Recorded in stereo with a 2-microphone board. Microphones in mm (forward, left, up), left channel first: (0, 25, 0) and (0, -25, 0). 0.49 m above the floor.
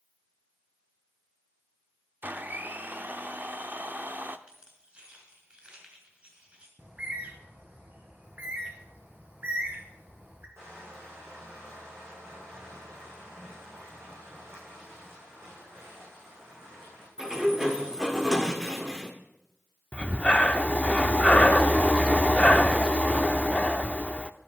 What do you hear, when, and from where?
2.2 s a blender: 40° right (ahead or behind), 0.7 m
4.5 s keys jangling: 25° right (ahead or behind), 3.5 m
6.8 s a bird: 35° right (ahead or behind), 2.0 m
10.6 s crushing: 70° right (ahead or behind), 6.5 m
17.2 s a sliding door: 10° right (ahead or behind), 1.6 m
19.9 s breathing: 25° left (ahead or behind), 0.6 m